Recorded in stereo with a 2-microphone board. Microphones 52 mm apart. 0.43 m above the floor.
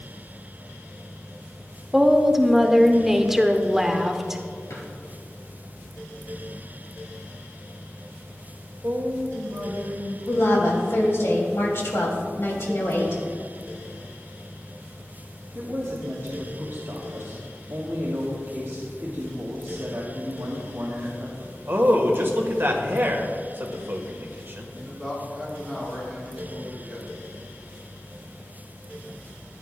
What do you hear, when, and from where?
1.9 s a woman speaking: 5° right (ahead or behind), 0.8 m
4.7 s a drawer: 75° left (ahead or behind), 4 m
8.8 s a woman speaking: 45° right (ahead or behind), 1.6 m
10.3 s a woman speaking: 55° left (ahead or behind), 2.5 m
15.6 s a woman speaking: 45° right (ahead or behind), 2.5 m
21.7 s a man speaking: 45° right (ahead or behind), 1.5 m
24.8 s a man speaking: 5° left (ahead or behind), 4.5 m